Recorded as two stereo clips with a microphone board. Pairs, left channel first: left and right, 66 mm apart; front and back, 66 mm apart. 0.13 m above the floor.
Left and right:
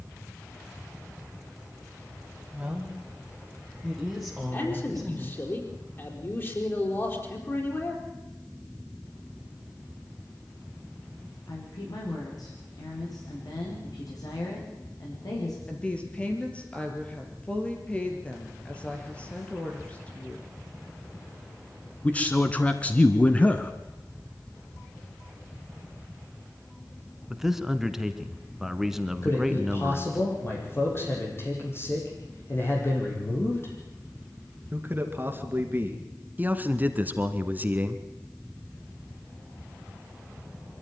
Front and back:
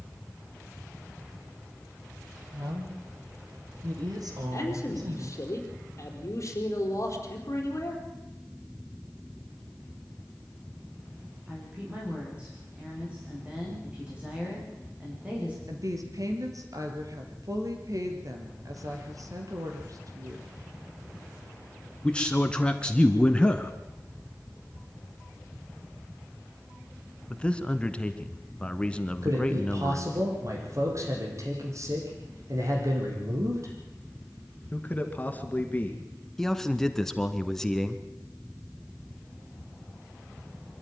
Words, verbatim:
Well, it is all. Answer, you silly. Have you seen a lost temper anywhere? I repeat my words. Aramis and Ben, if you desire it, and they desire. And these payments I would have fully paid them, as I have sent orders to you. Which so attracts you and her. With this undertaking, by reason of Could the great number... Could it be possible my folks have been taken sick and had been removed? Who could it possibly be? He often did this while he was eating.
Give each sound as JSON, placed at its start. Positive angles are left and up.
{"t": 2.5, "sound": "a woman speaking", "azimuth_deg": -165, "distance_m": 4.0}
{"t": 4.5, "sound": "a man speaking", "azimuth_deg": 35, "distance_m": 4.0}
{"t": 11.5, "sound": "a woman speaking", "azimuth_deg": 110, "distance_m": 8.0}
{"t": 15.7, "sound": "a woman speaking", "azimuth_deg": 160, "distance_m": 3.5}
{"t": 22.0, "sound": "a man speaking", "azimuth_deg": 50, "distance_m": 1.1}
{"t": 27.3, "sound": "a man speaking", "azimuth_deg": -20, "distance_m": 1.2}
{"t": 29.2, "sound": "a man speaking", "azimuth_deg": 145, "distance_m": 6.0}
{"t": 34.7, "sound": "a man speaking", "azimuth_deg": -50, "distance_m": 2.0}
{"t": 36.4, "sound": "a man speaking", "azimuth_deg": -75, "distance_m": 1.3}